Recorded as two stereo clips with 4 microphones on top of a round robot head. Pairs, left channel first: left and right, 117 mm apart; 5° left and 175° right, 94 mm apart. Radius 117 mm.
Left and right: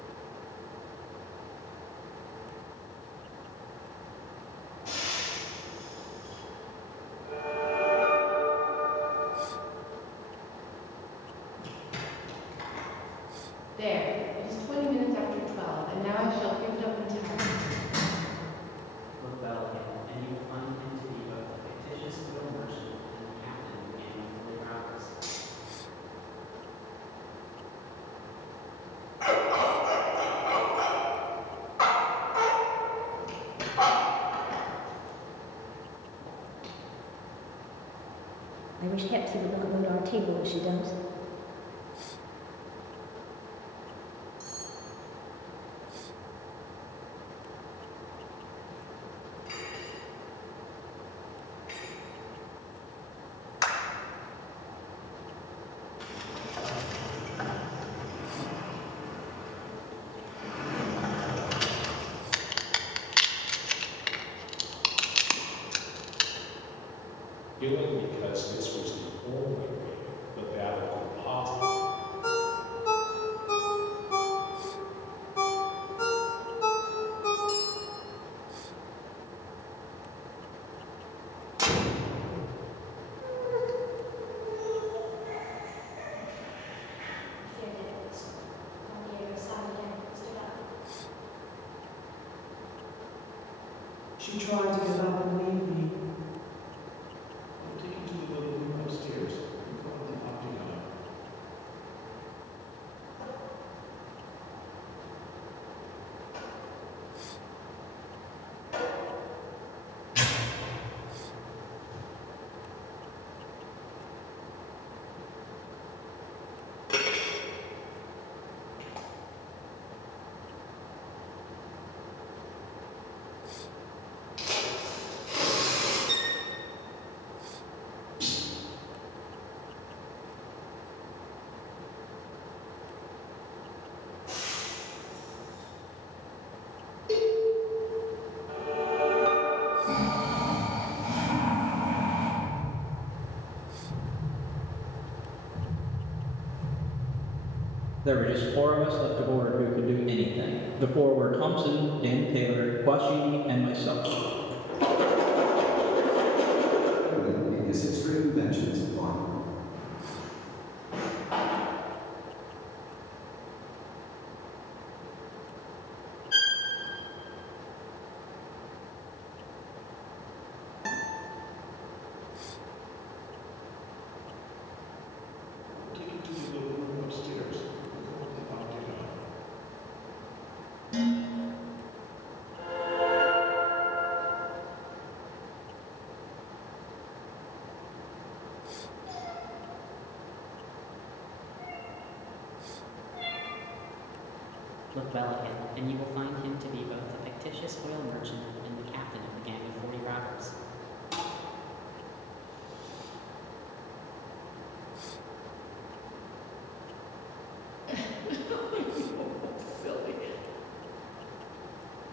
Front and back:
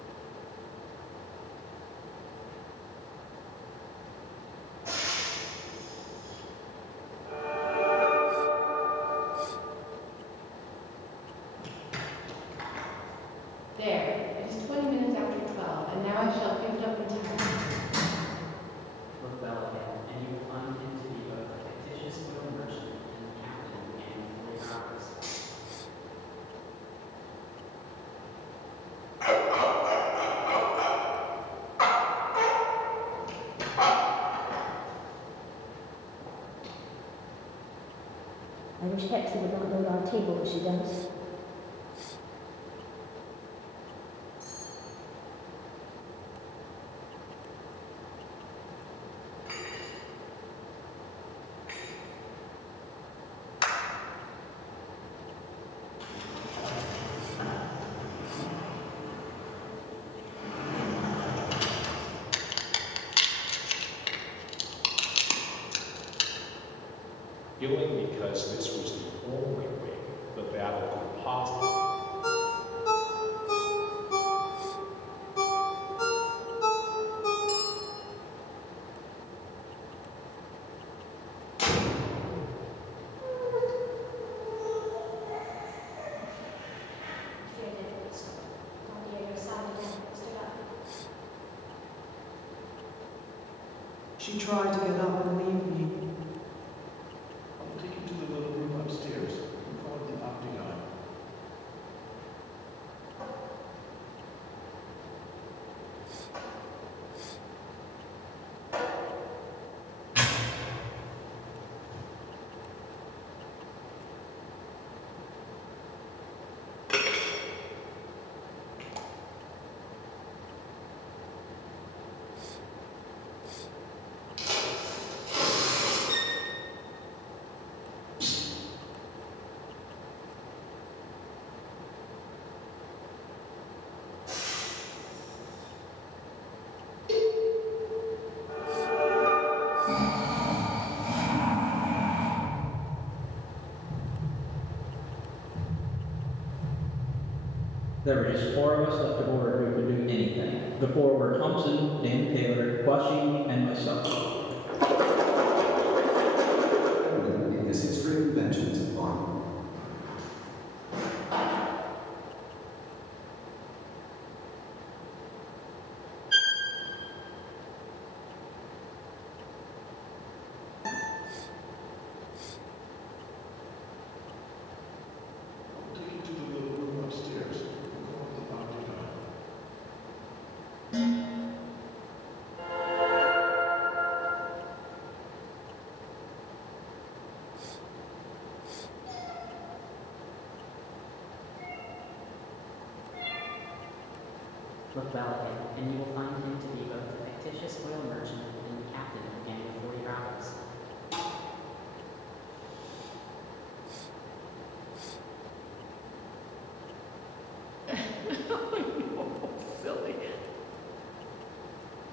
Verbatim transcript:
There, it is twenty minutes after twelve, and now I shall give it up entirely. Look well ahead, and you will find him to be both a fictitious oil merchant and the captain of the gang of forty robbers. I wish Hepsy would not load our table as she does. Feeling because this was the only way the battle could possibly. She tried to get up and leave me. I'll take you to the little room upstairs. We call it the Octagon. There were just four of us left aboard who could do anything. The four were Thompson, Dan Taylor, Guashini, and myself. In this history of inventions, on Look well ahead, and you will find him to be both a fictitious oil merchant and the captain of the gang of forty robbers.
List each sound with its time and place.
4.8 s frying: 125° left, 1.8 m
7.2 s a whoosh: 135° right, 3 m
11.6 s footsteps: 100° left, 1.5 m; by 13.2 s 115° left, 2 m
13.8 s a woman speaking: straight behind, 2 m
17.2 s a zipper: 170° left, 2.5 m
19.2 s a man speaking: 140° right, 3 m
25.2 s a dropped coin: 50° right, 0.9 m
29.2 s a dog barking: 45° left, 1.6 m
33.2 s footsteps: 35° left, 1.8 m; by 36.9 s 120° right, 1.9 m
38.8 s a woman speaking: 105° right, 0.5 m
44.4 s cutlery clinking: 100° right, 1.3 m
49.5 s cutlery clinking: 115° left, 2.0 m
53.6 s a clap: 30° left, 0.8 m
56.0 s a sliding door: 5° left, 1.2 m
62.3 s a crack: 5° left, 0.6 m
67.6 s a man speaking: 105° left, 2 m
71.6 s a ringtone: 30° left, 0.6 m
77.5 s a bell: 105° left, 1.9 m
81.6 s a gunshot: 30° right, 1.3 m
83.2 s laughter: 110° right, 0.7 m
87.4 s a woman speaking: 145° left, 2.5 m
94.2 s a woman speaking: 85° left, 1.6 m
97.6 s a man speaking: 90° left, 1.7 m
103.2 s a cupboard door: 120° left, 1.9 m
110.2 s tearing paper: 115° left, 2.5 m
116.9 s cutlery clinking: 80° left, 0.5 m
118.9 s a pop: 170° left, 0.6 m
124.4 s tearing paper: straight behind, 1.6 m
126.1 s a violin: 65° right, 0.9 m
128.2 s a clunk: 140° right, 3 m
134.3 s frying: 160° left, 0.9 m
137.1 s a cowbell: 160° right, 2.5 m
138.5 s a whoosh: 50° right, 1.1 m
139.9 s snoring: 150° right, 2.5 m
142.4 s an explosion: 130° right, 1.2 m
148.1 s a man speaking: 45° right, 0.6 m
154.0 s a whoosh: 135° left, 1.5 m
157.0 s a man speaking: 150° left, 2.5 m
159.7 s a drawer: 170° left, 0.7 m
166.3 s a violin: 95° left, 3 m
170.8 s a guitar: 5° right, 0.7 m
175.8 s a man speaking: 125° right, 1.8 m
180.9 s dishes clattering: 90° right, 1.3 m
182.6 s a whoosh: 125° right, 3 m
189.1 s a cat meowing: 150° left, 1.5 m
194.9 s a man speaking: 60° right, 0.8 m
201.1 s a thud: 5° right, 1.4 m
207.9 s a giggle: 110° left, 0.8 m